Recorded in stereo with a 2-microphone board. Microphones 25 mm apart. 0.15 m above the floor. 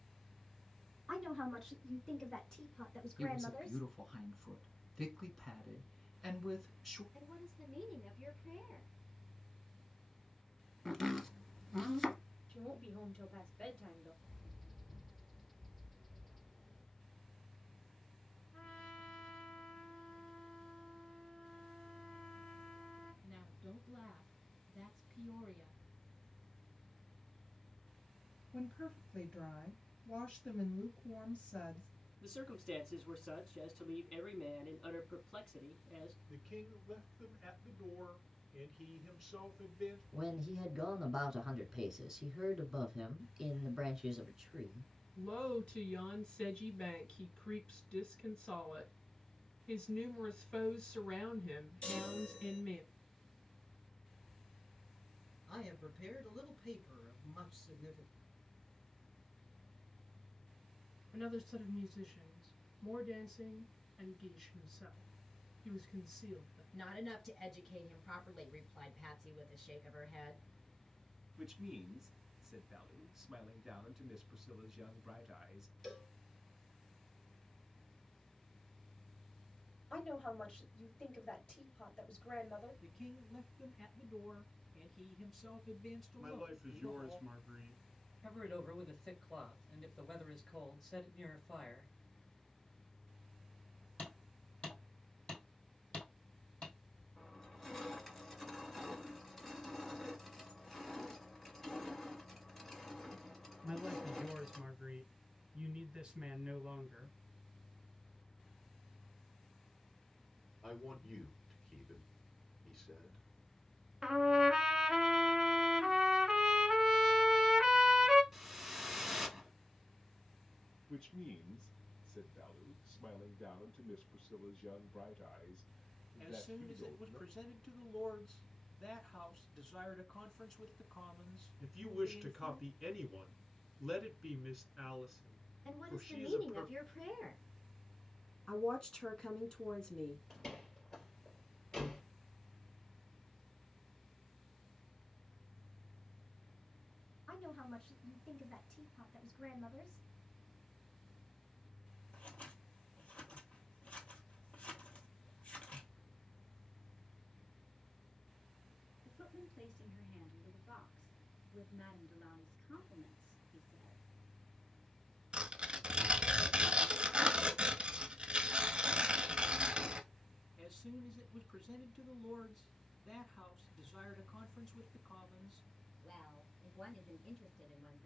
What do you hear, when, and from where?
1.1 s a woman speaking: 5° right (ahead or behind), 1.3 m; by 3.8 s 45° left (ahead or behind), 1.9 m
3.2 s a woman speaking: 5° left (ahead or behind), 1.8 m
7.1 s a woman speaking: 10° left (ahead or behind), 2.5 m
10.8 s chopping: 15° left (ahead or behind), 1.1 m
12.5 s a woman speaking: 40° left (ahead or behind), 2.5 m
14.2 s a bird: 5° left (ahead or behind), 1.0 m
18.5 s a trumpet: 45° left (ahead or behind), 1.5 m
23.2 s a woman speaking: 15° left (ahead or behind), 2.5 m
28.5 s a woman speaking: 50° left (ahead or behind), 2.5 m
32.2 s a man speaking: 20° left (ahead or behind), 1.3 m
36.3 s a man speaking: 15° left (ahead or behind), 1.7 m
40.1 s a man speaking: 15° right (ahead or behind), 1.2 m
45.2 s a woman speaking: 45° left (ahead or behind), 2 m
51.8 s a chime: 50° left (ahead or behind), 2.0 m
55.5 s a man speaking: 10° left (ahead or behind), 3 m
61.1 s a woman speaking: 15° left (ahead or behind), 2.5 m
66.7 s a woman speaking: 10° left (ahead or behind), 3 m
71.4 s a man speaking: 15° right (ahead or behind), 1.2 m
75.8 s a cowbell: 15° left (ahead or behind), 2.5 m
79.9 s a woman speaking: 45° left (ahead or behind), 3 m
82.8 s a man speaking: 10° left (ahead or behind), 2.5 m
86.2 s a man speaking: 15° right (ahead or behind), 1.2 m
88.2 s a man speaking: 20° left (ahead or behind), 3 m
94.0 s hammering: 50° left (ahead or behind), 3 m
97.2 s crushing: 15° left (ahead or behind), 1.5 m
103.6 s a man speaking: 25° right (ahead or behind), 1.5 m
110.6 s a man speaking: 25° left (ahead or behind), 2.5 m
114.0 s a trumpet: 15° right (ahead or behind), 0.9 m
118.3 s a whoosh: 5° right (ahead or behind), 1.3 m
120.9 s a man speaking: 20° left (ahead or behind), 2 m
126.2 s a man speaking: 20° left (ahead or behind), 1.3 m
131.6 s a woman speaking: 5° left (ahead or behind), 1.2 m
135.7 s a woman speaking: 20° left (ahead or behind), 1.6 m
138.5 s a woman speaking: 30° left (ahead or behind), 1.3 m
140.3 s a door slam: 25° left (ahead or behind), 2.5 m
147.3 s a woman speaking: 30° left (ahead or behind), 2.0 m
152.1 s scissors: 70° left (ahead or behind), 1.3 m
159.1 s a woman speaking: 40° left (ahead or behind), 2.5 m
165.3 s tearing paper: 45° right (ahead or behind), 0.8 m
170.6 s a man speaking: 15° left (ahead or behind), 1.1 m
176.0 s a woman speaking: 15° left (ahead or behind), 1.6 m